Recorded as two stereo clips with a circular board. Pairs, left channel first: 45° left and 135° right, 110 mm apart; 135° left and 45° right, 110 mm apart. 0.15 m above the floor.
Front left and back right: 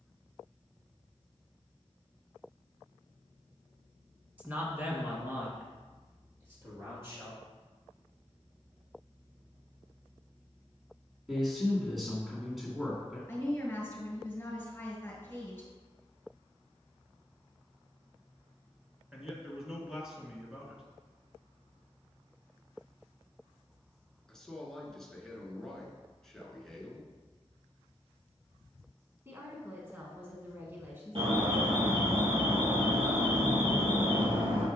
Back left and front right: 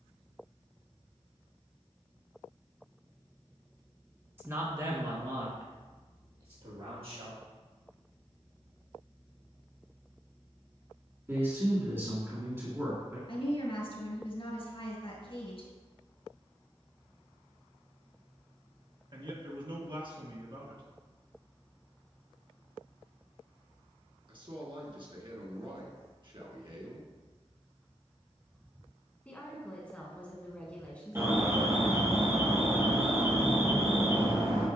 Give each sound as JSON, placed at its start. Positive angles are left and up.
{"t": 4.4, "sound": "a man speaking", "azimuth_deg": -80, "distance_m": 1.4}
{"t": 11.3, "sound": "a man speaking", "azimuth_deg": -45, "distance_m": 1.8}
{"t": 13.3, "sound": "a woman speaking", "azimuth_deg": 110, "distance_m": 2.0}
{"t": 19.1, "sound": "a man speaking", "azimuth_deg": -50, "distance_m": 1.7}
{"t": 24.3, "sound": "a man speaking", "azimuth_deg": -40, "distance_m": 1.7}
{"t": 29.2, "sound": "a woman speaking", "azimuth_deg": -165, "distance_m": 1.2}
{"t": 31.1, "sound": "an alarm", "azimuth_deg": -110, "distance_m": 2.5}